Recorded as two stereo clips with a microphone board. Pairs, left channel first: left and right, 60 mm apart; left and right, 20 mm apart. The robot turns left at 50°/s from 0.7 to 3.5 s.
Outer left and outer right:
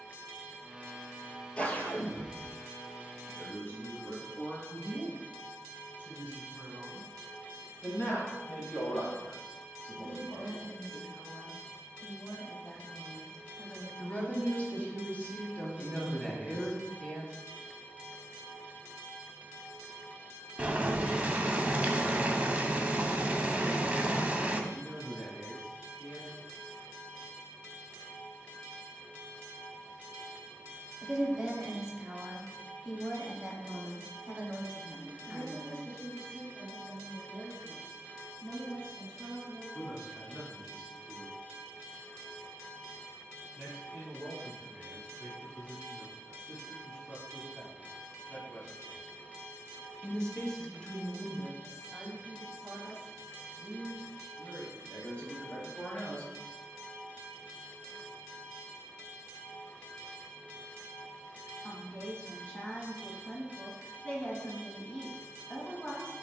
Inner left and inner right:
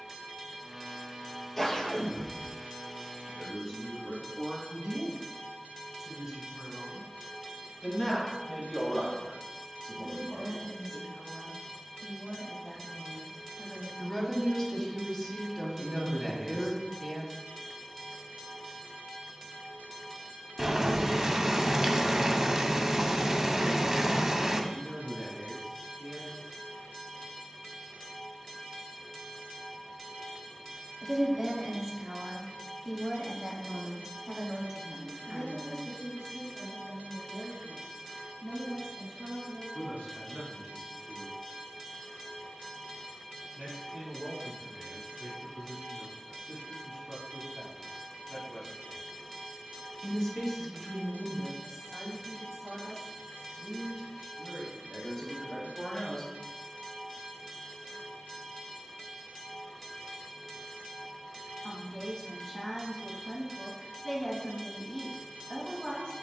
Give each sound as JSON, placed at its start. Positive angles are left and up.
{"t": 1.6, "sound": "a whoosh", "azimuth_deg": 160, "distance_m": 0.8}
{"t": 3.3, "sound": "a man speaking", "side_deg": 30, "distance_m": 1.6}
{"t": 4.7, "sound": "a woman speaking", "side_deg": -25, "distance_m": 1.2}
{"t": 7.8, "sound": "a man speaking", "side_deg": 35, "distance_m": 1.4}
{"t": 10.0, "sound": "a woman speaking", "side_deg": 15, "distance_m": 1.2}
{"t": 14.0, "sound": "a woman speaking", "side_deg": 25, "distance_m": 1.1}
{"t": 15.8, "sound": "a man speaking", "side_deg": 20, "distance_m": 1.0}
{"t": 20.6, "sound": "boiling", "side_deg": -25, "distance_m": 0.5}
{"t": 24.7, "sound": "a man speaking", "side_deg": 0, "distance_m": 1.3}
{"t": 31.0, "sound": "a woman speaking", "side_deg": -10, "distance_m": 0.9}
{"t": 35.3, "sound": "a woman speaking", "side_deg": 10, "distance_m": 1.8}
{"t": 39.7, "sound": "a man speaking", "side_deg": 45, "distance_m": 2.0}
{"t": 43.5, "sound": "a man speaking", "side_deg": -5, "distance_m": 2.0}
{"t": 50.0, "sound": "a woman speaking", "side_deg": 15, "distance_m": 0.9}
{"t": 51.6, "sound": "a woman speaking", "side_deg": -15, "distance_m": 1.2}
{"t": 54.8, "sound": "a man speaking", "side_deg": 20, "distance_m": 0.9}
{"t": 61.6, "sound": "a woman speaking", "side_deg": 20, "distance_m": 1.3}